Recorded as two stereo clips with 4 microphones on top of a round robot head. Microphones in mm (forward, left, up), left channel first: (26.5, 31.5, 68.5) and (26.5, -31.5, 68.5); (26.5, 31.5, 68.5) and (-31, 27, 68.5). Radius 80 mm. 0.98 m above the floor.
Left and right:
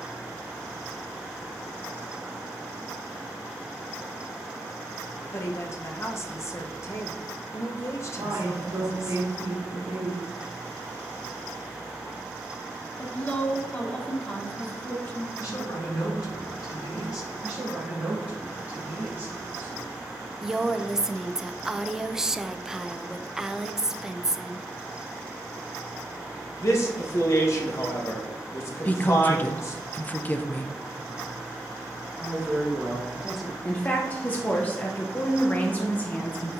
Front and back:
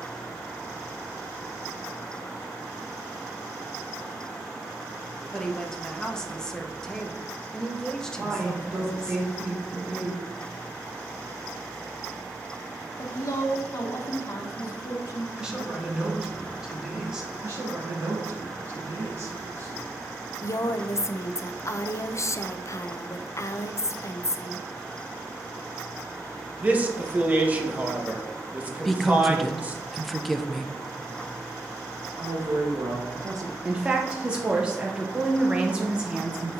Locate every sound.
5.3 s a woman speaking: 80° left, 1.0 m
8.2 s a woman speaking: 110° right, 3 m
13.0 s a woman speaking: 35° left, 1.8 m
15.4 s a man speaking: 105° left, 3 m
17.4 s a man speaking: 150° right, 1.7 m
20.4 s a woman speaking: 10° right, 0.6 m
26.6 s a man speaking: 120° left, 1.4 m
28.9 s a woman speaking: 95° left, 0.6 m
32.2 s a woman speaking: 175° left, 1.2 m
33.6 s a woman speaking: 125° left, 0.9 m